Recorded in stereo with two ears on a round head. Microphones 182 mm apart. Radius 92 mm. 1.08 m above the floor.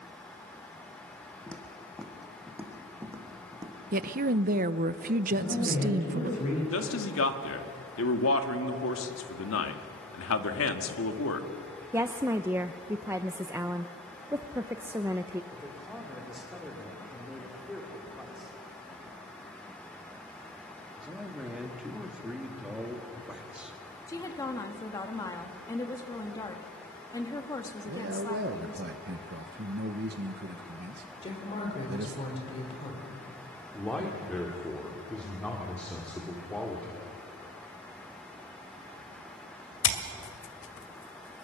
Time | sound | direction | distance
1.5 | footsteps | 5° left (ahead or behind) | 3 m
3.9 | a woman speaking | 45° right (ahead or behind) | 0.6 m
5.3 | a man speaking | 35° left (ahead or behind) | 9 m
6.7 | a man speaking | 70° left (ahead or behind) | 1.9 m
11.9 | a woman speaking | 10° right (ahead or behind) | 0.6 m
15.5 | a man speaking | 5° right (ahead or behind) | 3 m
21.0 | a man speaking | 5° right (ahead or behind) | 2.5 m
24.1 | a woman speaking | 15° left (ahead or behind) | 1.9 m
27.9 | a man speaking | 55° right (ahead or behind) | 1.0 m
31.2 | a woman speaking | 30° left (ahead or behind) | 3.5 m
33.7 | a man speaking | 5° left (ahead or behind) | 2.5 m
39.8 | scissors | 65° left (ahead or behind) | 1.9 m